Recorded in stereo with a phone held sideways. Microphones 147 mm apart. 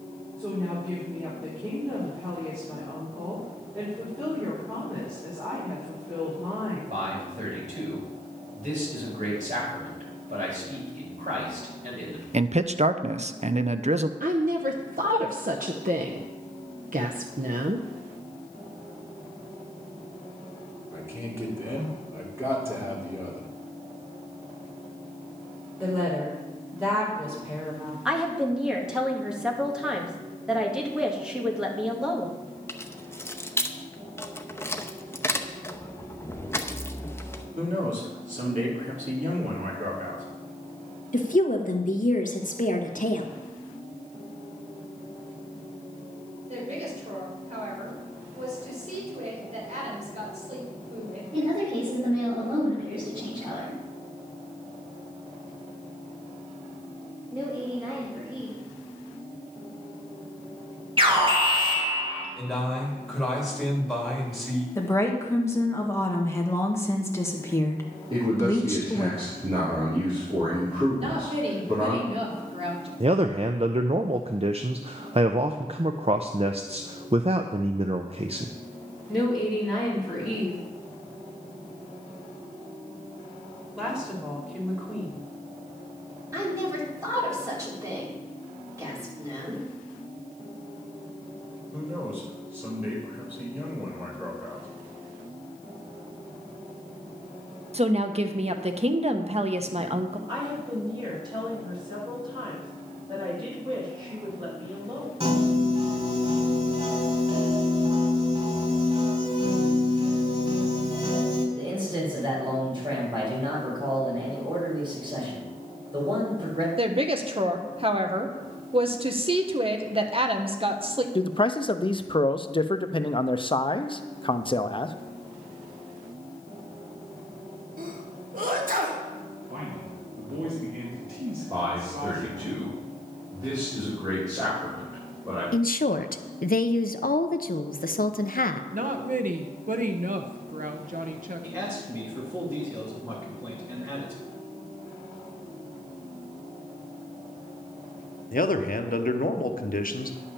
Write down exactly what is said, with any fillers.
So now give me up the kingdom, Peleus my uncle, and fulfill your promise as I have fulfilled mine. Line thirty-two. This is a great sacrament, but I speak in Christ and in the... In pitch darkness and in a drizzle... I never thought of such a thing, gasped Nan. I can't get them. I've got to have the other. The letter. That was paramount. I have been near telling her several times that I did wish she would let me alone. Who knows? Someday perhaps a young one might drop out. A few of them the years had spared a tail. Their biggest chore, however, was to see to it that Adams got sleep fluid. In other cases, the male alone appears to change color. No eighty-nine for Eve. And I, could I stand by and see? The bright crimson of autumn had long since disappeared. It would thus be a text not on use for imprudence. Not fitting, but on... On the other hand, under normal conditions, I have often come across nests without any mineral casing. No eighty-nine for Eve. Last of all came the queen. I never thought of such a thing, gasped Nan. Who knows? Someday perhaps a young one might drop out. So now give me up the kingdom, Peleus my uncle. I have been near telling her several times that I did wish she would let me alone. The incidents of that long tramp I do not recall in any orderly succession. The one progressed. Their biggest chore, however, was to see to it that Adams got sleep. Do the prices of these pearls differ depending on their size? Conseil asked. Finally, the boys began to tease. five thirty-two. This is a great sacrament, but I... In short, they used all the jewels the Sultan had. Not many, but enough, growled Johnny Chuck. He asked me for full details of my complaint and attitude. On the other hand, under normal conditions,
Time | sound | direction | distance
0.4 | a woman speaking | 15° right (ahead or behind) | 5 m
6.9 | a man speaking | 55° right (ahead or behind) | 5.5 m
12.3 | a man speaking | 50° right (ahead or behind) | 0.5 m
14.2 | a woman speaking | 65° right (ahead or behind) | 0.7 m
20.9 | a man speaking | 15° right (ahead or behind) | 3 m
25.8 | a woman speaking | 15° right (ahead or behind) | 5 m
28.1 | a woman speaking | 5° right (ahead or behind) | 1.8 m
32.7 | keys jangling | 15° left (ahead or behind) | 0.7 m
37.6 | a man speaking | 55° right (ahead or behind) | 3.5 m
41.1 | a woman speaking | 60° left (ahead or behind) | 1.5 m
46.5 | a woman speaking | 50° right (ahead or behind) | 5.5 m
51.3 | a woman speaking | 40° right (ahead or behind) | 6 m
57.3 | a woman speaking | 10° right (ahead or behind) | 2.5 m
61.0 | an alarm | 35° right (ahead or behind) | 2 m
62.4 | a man speaking | centre (ahead or behind) | 3.5 m
64.8 | a woman speaking | 15° left (ahead or behind) | 1.6 m
68.1 | a man speaking | 40° right (ahead or behind) | 3.5 m
71.0 | a woman speaking | 45° right (ahead or behind) | 3 m
73.0 | a man speaking | 40° right (ahead or behind) | 0.5 m
79.1 | a woman speaking | centre (ahead or behind) | 2.5 m
83.8 | a woman speaking | 5° right (ahead or behind) | 4 m
86.3 | a woman speaking | 20° right (ahead or behind) | 4.5 m
91.7 | a man speaking | 15° right (ahead or behind) | 5 m
97.7 | a woman speaking | 45° right (ahead or behind) | 0.9 m
100.3 | a woman speaking | 30° right (ahead or behind) | 6.5 m
105.2 | a piano | 45° right (ahead or behind) | 3 m
111.5 | a man speaking | 35° right (ahead or behind) | 5.5 m
116.8 | a woman speaking | 40° right (ahead or behind) | 1.1 m
121.2 | a man speaking | 35° left (ahead or behind) | 0.6 m
127.8 | a sneeze | 70° right (ahead or behind) | 2 m
129.5 | a man speaking | 80° right | 3 m
131.5 | a man speaking | 25° right (ahead or behind) | 5 m
135.5 | a woman speaking | 70° left (ahead or behind) | 0.7 m
138.7 | a woman speaking | 60° right (ahead or behind) | 0.7 m
141.4 | a man speaking | 15° right (ahead or behind) | 2.5 m
148.3 | a man speaking | 70° left (ahead or behind) | 0.9 m